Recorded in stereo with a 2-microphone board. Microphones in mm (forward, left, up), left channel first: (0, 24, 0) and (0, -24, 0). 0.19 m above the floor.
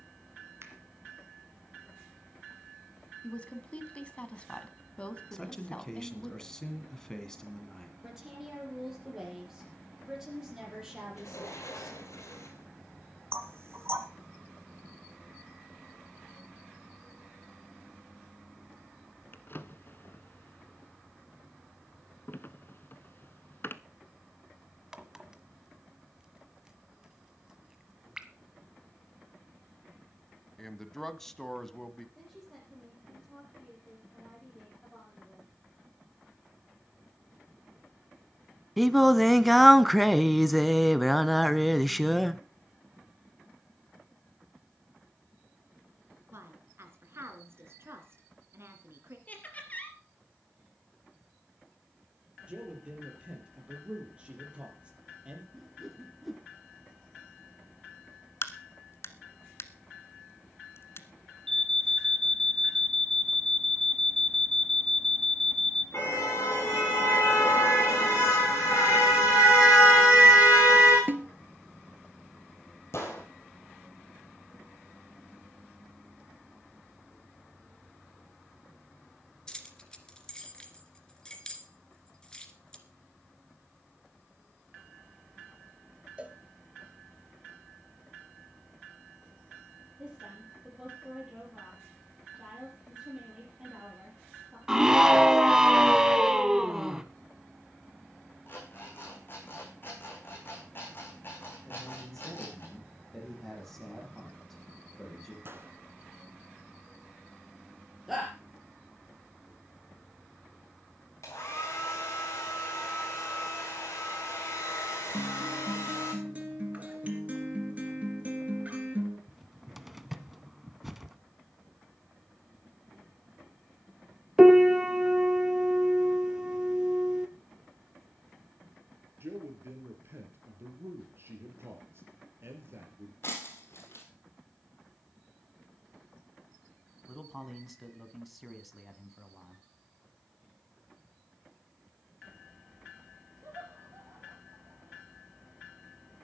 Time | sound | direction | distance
0.6 | a finger snap | 55° right (ahead or behind) | 2.5 m
3.2 | a woman speaking | 25° left (ahead or behind) | 1.6 m
5.3 | a man speaking | 10° left (ahead or behind) | 2 m
8.0 | a woman speaking | 5° right (ahead or behind) | 5.5 m
11.1 | a sliding door | 80° left | 2 m
13.3 | knocking | 55° right (ahead or behind) | 1.8 m
19.3 | a drawer | 50° left (ahead or behind) | 0.8 m
24.9 | a crack | 15° right (ahead or behind) | 1.3 m
30.6 | a man speaking | 5° left (ahead or behind) | 1.1 m
32.1 | a woman speaking | 5° left (ahead or behind) | 7.5 m
38.8 | singing | centre (ahead or behind) | 0.6 m
46.3 | a woman speaking | 60° right (ahead or behind) | 3 m
49.3 | laughter | 30° left (ahead or behind) | 3.5 m
52.5 | a man speaking | 20° right (ahead or behind) | 5 m
55.5 | a whoosh | centre (ahead or behind) | 1.3 m
58.4 | a crack | 60° left (ahead or behind) | 1.2 m
61.5 | an alarm | 10° left (ahead or behind) | 0.8 m
65.9 | a car horn | 80° left | 6.5 m
71.1 | a snare drum | 45° right (ahead or behind) | 1.2 m
72.9 | a gunshot | 65° left (ahead or behind) | 4 m
79.5 | keys jangling | 15° left (ahead or behind) | 1.9 m
86.2 | a cowbell | 25° right (ahead or behind) | 1.3 m
90.0 | a woman speaking | 15° right (ahead or behind) | 7 m
94.7 | a scream | 15° right (ahead or behind) | 1.1 m
98.5 | an alarm clock | 45° left (ahead or behind) | 4.5 m
101.7 | a man speaking | 10° left (ahead or behind) | 8.5 m
105.5 | a gunshot | 55° right (ahead or behind) | 1.6 m
108.1 | a shout | 5° right (ahead or behind) | 4 m
111.2 | a hair dryer | 75° left (ahead or behind) | 5.5 m
115.1 | a guitar | 30° right (ahead or behind) | 2.5 m
119.3 | a cupboard door | 5° right (ahead or behind) | 1.0 m
124.4 | a piano | 20° right (ahead or behind) | 1.1 m
129.2 | a man speaking | 55° right (ahead or behind) | 4 m
133.2 | breaking glass | 55° left (ahead or behind) | 3 m
137.1 | a man speaking | centre (ahead or behind) | 1.8 m
143.4 | laughter | 65° right (ahead or behind) | 5.5 m